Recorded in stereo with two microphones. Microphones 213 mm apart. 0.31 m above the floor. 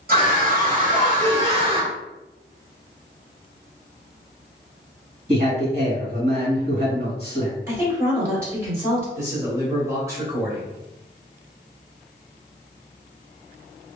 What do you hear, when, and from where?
0.1 s a scream: 45° right (ahead or behind), 1.5 m; by 1.9 s 25° right (ahead or behind), 1.1 m
5.3 s a man speaking: 40° right (ahead or behind), 1.7 m
7.7 s a woman speaking: 15° right (ahead or behind), 1.5 m
9.2 s a man speaking: 15° right (ahead or behind), 1.1 m